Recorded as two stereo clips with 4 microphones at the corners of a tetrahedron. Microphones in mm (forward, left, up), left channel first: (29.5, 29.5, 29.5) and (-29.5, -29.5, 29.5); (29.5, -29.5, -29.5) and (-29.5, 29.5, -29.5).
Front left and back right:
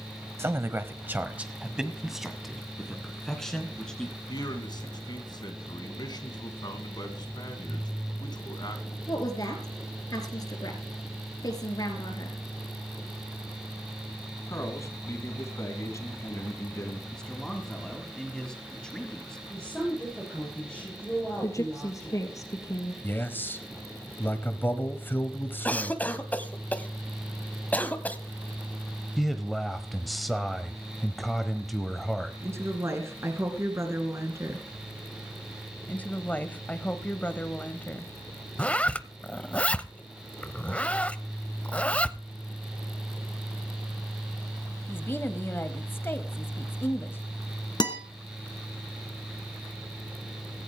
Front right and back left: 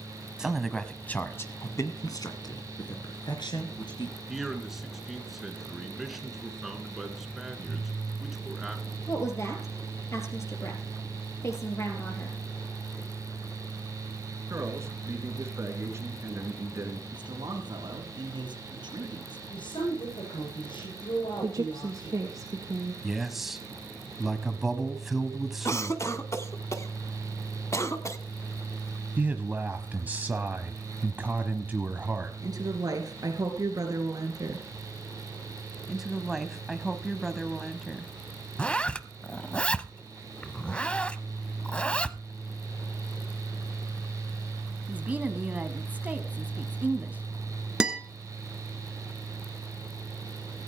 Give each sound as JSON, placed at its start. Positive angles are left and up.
{"t": 0.4, "sound": "a man speaking", "azimuth_deg": -150, "distance_m": 1.4}
{"t": 4.3, "sound": "a man speaking", "azimuth_deg": 50, "distance_m": 2.5}
{"t": 9.1, "sound": "a woman speaking", "azimuth_deg": 5, "distance_m": 4.5}
{"t": 14.5, "sound": "a man speaking", "azimuth_deg": 90, "distance_m": 3.0}
{"t": 17.1, "sound": "a man speaking", "azimuth_deg": 125, "distance_m": 5.5}
{"t": 19.5, "sound": "a woman speaking", "azimuth_deg": -40, "distance_m": 9.5}
{"t": 21.4, "sound": "a woman speaking", "azimuth_deg": 95, "distance_m": 3.5}
{"t": 23.0, "sound": "a man speaking", "azimuth_deg": 55, "distance_m": 1.4}
{"t": 25.6, "sound": "a cough", "azimuth_deg": -15, "distance_m": 1.3}
{"t": 29.2, "sound": "a man speaking", "azimuth_deg": 130, "distance_m": 1.0}
{"t": 32.4, "sound": "a woman speaking", "azimuth_deg": 170, "distance_m": 3.5}
{"t": 35.9, "sound": "a woman speaking", "azimuth_deg": 60, "distance_m": 1.0}
{"t": 38.6, "sound": "a zipper", "azimuth_deg": 5, "distance_m": 0.6}
{"t": 44.9, "sound": "a woman speaking", "azimuth_deg": 80, "distance_m": 1.3}
{"t": 47.8, "sound": "a guitar", "azimuth_deg": 55, "distance_m": 1.6}